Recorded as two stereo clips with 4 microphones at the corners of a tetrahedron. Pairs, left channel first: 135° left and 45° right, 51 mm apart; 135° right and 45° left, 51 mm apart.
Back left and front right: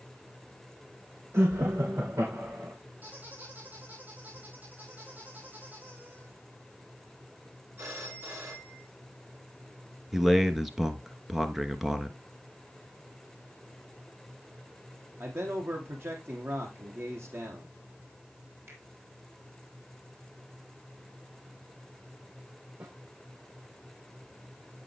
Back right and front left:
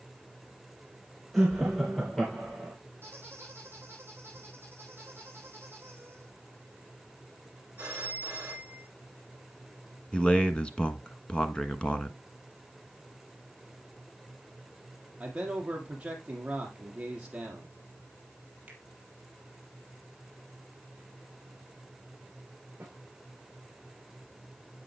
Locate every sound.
1.3 s laughter: 40° right, 3.5 m; by 2.7 s 65° right, 4 m
3.0 s a squeak: 5° left, 8 m
7.8 s a phone ringing: 20° right, 8.5 m
10.1 s a man speaking: 115° right, 1.1 m
15.2 s a man speaking: 20° right, 3.5 m
18.7 s a finger snap: 15° right, 4 m
22.8 s a snare drum: 15° right, 7 m